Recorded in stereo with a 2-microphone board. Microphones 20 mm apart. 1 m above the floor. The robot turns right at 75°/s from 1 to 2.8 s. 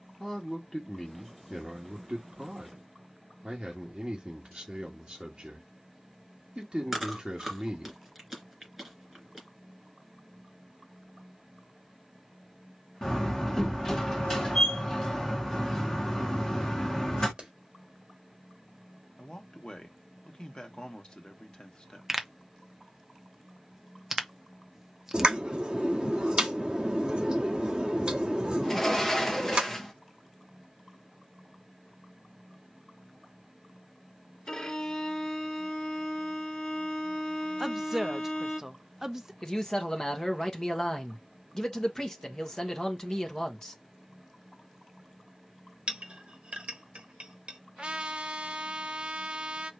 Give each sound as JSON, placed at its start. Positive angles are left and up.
{"t": 0.2, "sound": "a man speaking", "azimuth_deg": 180, "distance_m": 1.3}
{"t": 6.9, "sound": "chewing", "side_deg": -5, "distance_m": 2.5}
{"t": 13.0, "sound": "a door slam", "side_deg": 25, "distance_m": 1.6}
{"t": 17.4, "sound": "a clap", "side_deg": -50, "distance_m": 1.8}
{"t": 19.2, "sound": "a man speaking", "side_deg": 45, "distance_m": 1.0}
{"t": 22.1, "sound": "a pop", "side_deg": -15, "distance_m": 0.7}
{"t": 25.1, "sound": "a pop", "side_deg": -50, "distance_m": 0.7}
{"t": 28.6, "sound": "a sliding door", "side_deg": 20, "distance_m": 1.2}
{"t": 34.5, "sound": "a violin", "side_deg": 40, "distance_m": 0.9}
{"t": 37.6, "sound": "a woman speaking", "side_deg": -20, "distance_m": 0.5}
{"t": 39.4, "sound": "a man speaking", "side_deg": 25, "distance_m": 1.3}
{"t": 45.9, "sound": "a clink", "side_deg": -65, "distance_m": 1.2}
{"t": 47.8, "sound": "a trumpet", "side_deg": -60, "distance_m": 0.5}